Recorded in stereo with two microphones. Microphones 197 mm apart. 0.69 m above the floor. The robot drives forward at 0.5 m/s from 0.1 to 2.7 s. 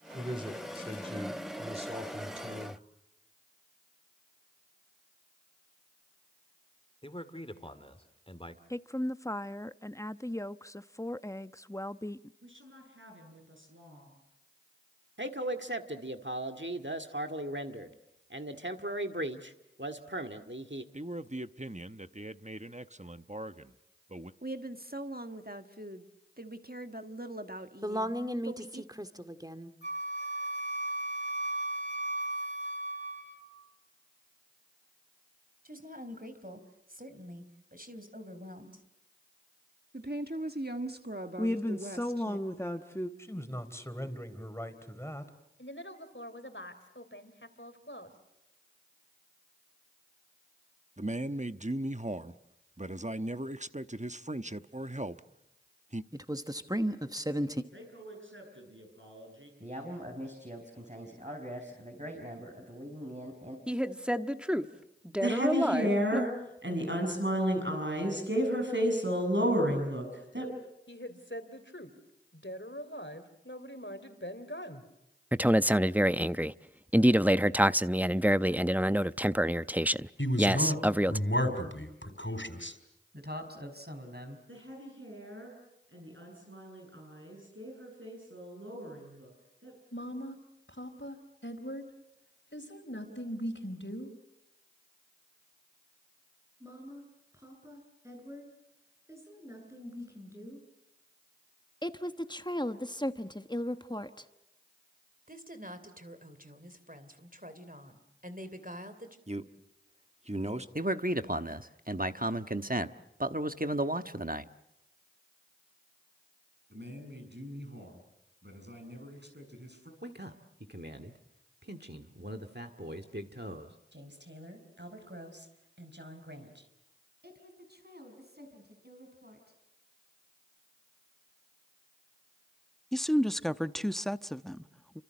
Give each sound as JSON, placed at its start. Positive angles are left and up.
{"t": 0.1, "sound": "a man speaking", "side_deg": -25, "distance_m": 3.5}
{"t": 7.0, "sound": "a man speaking", "side_deg": 30, "distance_m": 2.0}
{"t": 8.7, "sound": "a woman speaking", "side_deg": 15, "distance_m": 0.6}
{"t": 12.4, "sound": "a woman speaking", "side_deg": -80, "distance_m": 8.0}
{"t": 15.2, "sound": "a man speaking", "side_deg": -70, "distance_m": 1.6}
{"t": 20.9, "sound": "a man speaking", "side_deg": -35, "distance_m": 0.9}
{"t": 24.4, "sound": "a woman speaking", "side_deg": -50, "distance_m": 1.6}
{"t": 27.8, "sound": "a woman speaking", "side_deg": -20, "distance_m": 1.6}
{"t": 29.8, "sound": "a flute", "side_deg": 65, "distance_m": 3.5}
{"t": 35.6, "sound": "a woman speaking", "side_deg": -45, "distance_m": 3.5}
{"t": 39.9, "sound": "a woman speaking", "side_deg": -55, "distance_m": 1.3}
{"t": 41.4, "sound": "a woman speaking", "side_deg": 15, "distance_m": 1.1}
{"t": 43.2, "sound": "a man speaking", "side_deg": 15, "distance_m": 3.0}
{"t": 45.6, "sound": "a woman speaking", "side_deg": 75, "distance_m": 3.5}
{"t": 51.0, "sound": "a man speaking", "side_deg": -35, "distance_m": 0.9}
{"t": 56.1, "sound": "a man speaking", "side_deg": -20, "distance_m": 1.1}
{"t": 57.7, "sound": "a man speaking", "side_deg": -75, "distance_m": 9.0}
{"t": 59.6, "sound": "a man speaking", "side_deg": -35, "distance_m": 4.5}
{"t": 63.7, "sound": "a woman speaking", "side_deg": -5, "distance_m": 1.2}
{"t": 65.2, "sound": "a woman speaking", "side_deg": -70, "distance_m": 7.5}
{"t": 70.9, "sound": "a woman speaking", "side_deg": 70, "distance_m": 3.5}
{"t": 75.3, "sound": "a man speaking", "side_deg": -10, "distance_m": 0.5}
{"t": 80.2, "sound": "a man speaking", "side_deg": 75, "distance_m": 4.5}
{"t": 83.1, "sound": "a man speaking", "side_deg": -55, "distance_m": 5.0}
{"t": 84.5, "sound": "a woman speaking", "side_deg": -85, "distance_m": 8.5}
{"t": 89.9, "sound": "a woman speaking", "side_deg": 75, "distance_m": 4.0}
{"t": 96.6, "sound": "a woman speaking", "side_deg": -15, "distance_m": 10.0}
{"t": 101.8, "sound": "a woman speaking", "side_deg": 20, "distance_m": 1.0}
{"t": 105.3, "sound": "a woman speaking", "side_deg": -45, "distance_m": 3.0}
{"t": 109.3, "sound": "a man speaking", "side_deg": -35, "distance_m": 1.3}
{"t": 110.8, "sound": "a man speaking", "side_deg": -45, "distance_m": 1.1}
{"t": 116.7, "sound": "a man speaking", "side_deg": -60, "distance_m": 7.0}
{"t": 120.0, "sound": "a man speaking", "side_deg": -55, "distance_m": 1.5}
{"t": 123.9, "sound": "a woman speaking", "side_deg": -65, "distance_m": 5.0}
{"t": 127.2, "sound": "a woman speaking", "side_deg": -55, "distance_m": 5.0}
{"t": 132.9, "sound": "a woman speaking", "side_deg": 0, "distance_m": 0.8}